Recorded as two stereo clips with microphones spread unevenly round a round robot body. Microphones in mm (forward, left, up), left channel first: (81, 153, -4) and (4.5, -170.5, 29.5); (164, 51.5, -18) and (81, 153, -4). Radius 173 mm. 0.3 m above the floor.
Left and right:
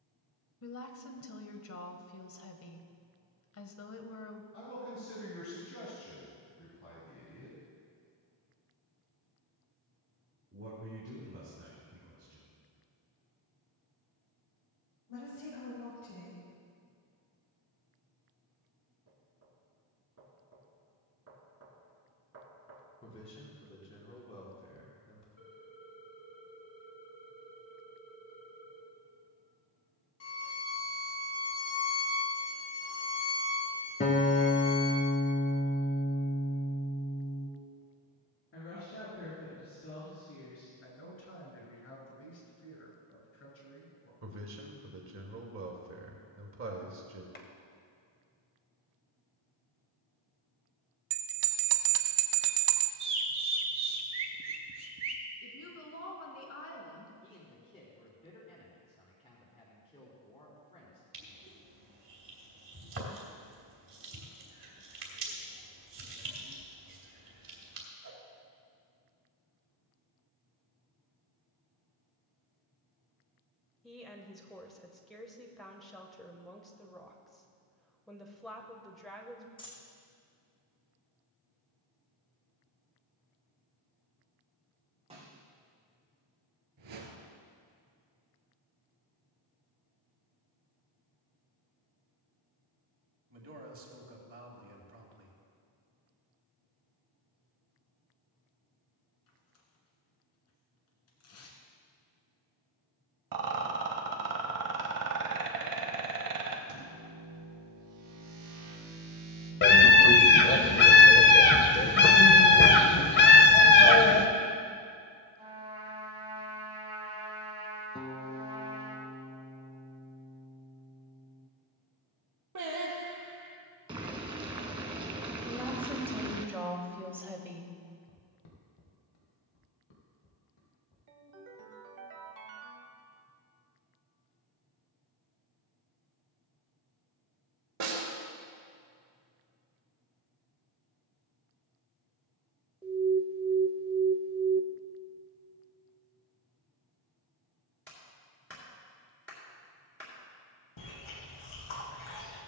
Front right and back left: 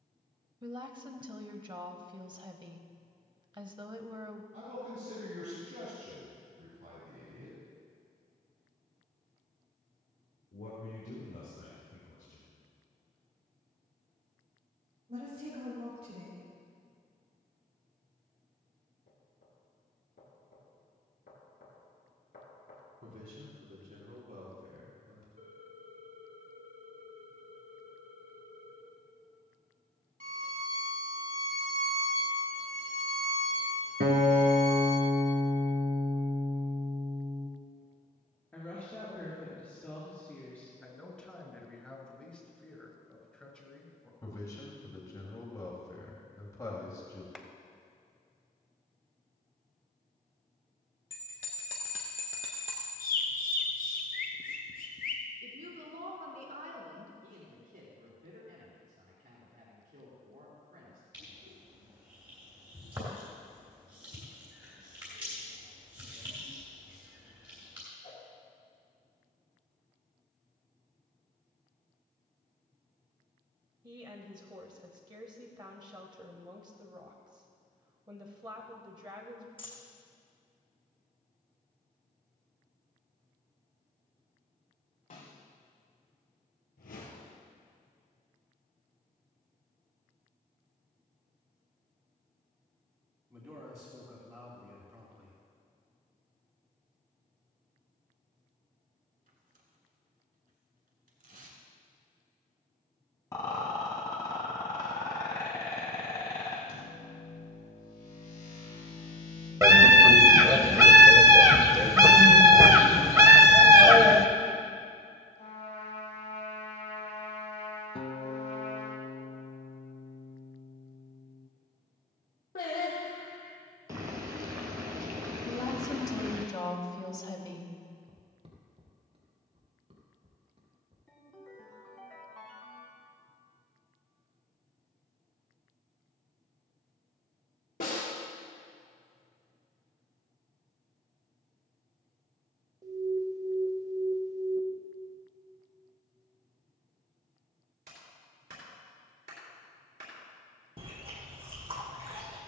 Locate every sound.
0.6 s a woman speaking: 80° left, 1.2 m
4.5 s a man speaking: 125° left, 4.5 m
10.5 s a man speaking: 45° right, 4 m
15.1 s a woman speaking: 95° left, 5 m
19.1 s knocking: 60° right, 3 m
23.0 s a man speaking: 150° left, 3 m
25.4 s a ringtone: 130° left, 2.5 m
30.2 s a violin: 115° left, 1.9 m
34.0 s a guitar: 150° left, 1.6 m
38.5 s a woman speaking: 25° left, 4 m
40.8 s a man speaking: 30° left, 5 m
44.2 s a man speaking: 90° right, 1.5 m
47.4 s a clap: 40° left, 1.4 m
51.1 s a bell: 125° right, 0.6 m
53.0 s a bird: 60° right, 1.6 m
55.4 s a woman speaking: 125° left, 3 m
57.2 s a man speaking: 150° left, 4 m
61.1 s crushing: 160° right, 2.5 m
68.0 s a whoosh: 95° right, 3.5 m
73.8 s a woman speaking: 155° left, 1.0 m
79.6 s a dropped coin: straight ahead, 2.5 m
85.1 s a snare drum: 30° right, 4.5 m
86.8 s a whoosh: 70° right, 2 m
93.3 s a man speaking: 155° right, 2.5 m
99.3 s tearing paper: 125° left, 1.9 m
103.3 s a rattle: 115° right, 1.5 m
106.7 s a microwave: 75° right, 5 m
109.6 s a scream: 70° left, 1.1 m
115.4 s a trumpet: 30° right, 3.5 m
118.0 s a guitar: straight ahead, 0.9 m
122.5 s singing: 65° right, 2 m
123.9 s boiling: straight behind, 0.5 m
125.5 s a woman speaking: 15° right, 1.7 m
128.1 s footsteps: 85° left, 3.5 m
131.1 s a ringtone: 130° right, 1.3 m
137.8 s a snare drum: 90° right, 4 m
142.8 s an alarm: 160° left, 0.7 m
147.9 s a clap: 165° left, 3.5 m
150.8 s chewing: 85° left, 4 m